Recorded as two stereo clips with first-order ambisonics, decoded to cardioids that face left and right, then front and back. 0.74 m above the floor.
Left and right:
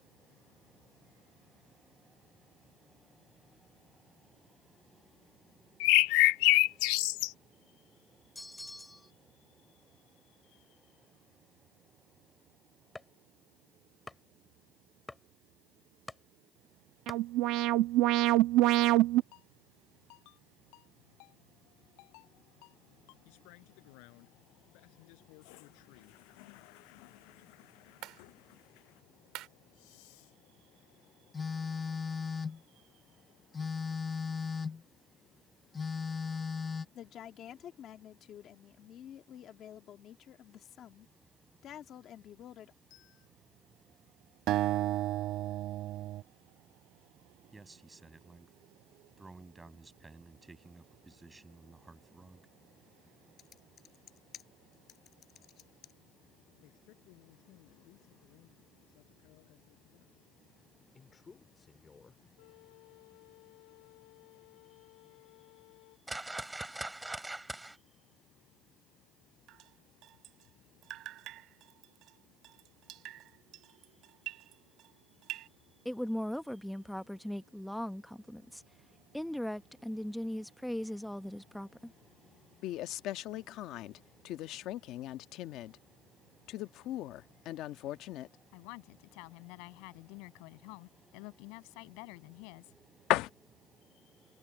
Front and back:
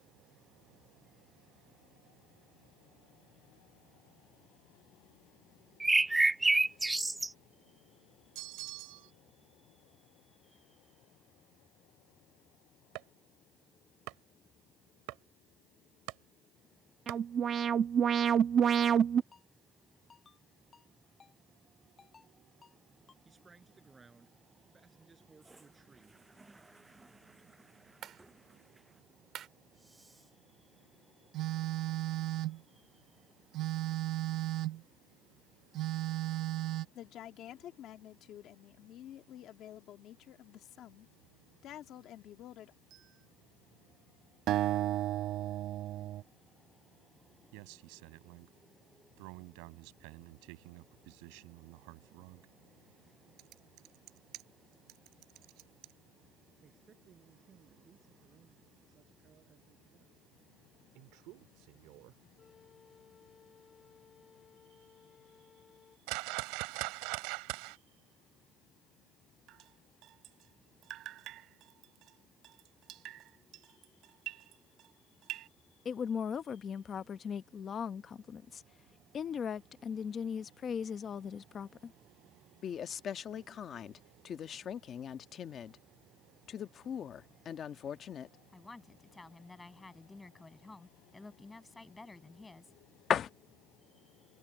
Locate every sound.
5.8 s a bird: 95° left
8.3 s a bell: 175° left
12.9 s chopping: 170° left
17.1 s an alarm: 120° right
19.3 s a ringtone: 70° left
23.2 s a man speaking: 100° left
25.4 s a toilet flushing: 95° left
28.0 s a clap: 125° right
29.7 s a hiss: 95° left
31.3 s a phone buzzing: 160° left
37.0 s a woman speaking: 40° left
42.9 s a bell: 125° left
44.5 s a guitar: 135° right
47.5 s a man speaking: 170° right
53.4 s typing on a keyboard: 145° left
56.6 s a man speaking: 120° left
61.0 s a man speaking: 160° left
62.4 s a flute: 70° left
66.1 s a whoosh: 175° right
69.5 s dripping: 135° right
75.8 s a woman speaking: 5° left
82.6 s a woman speaking: 55° left
88.5 s a woman speaking: 80° left
93.1 s a door slam: 60° left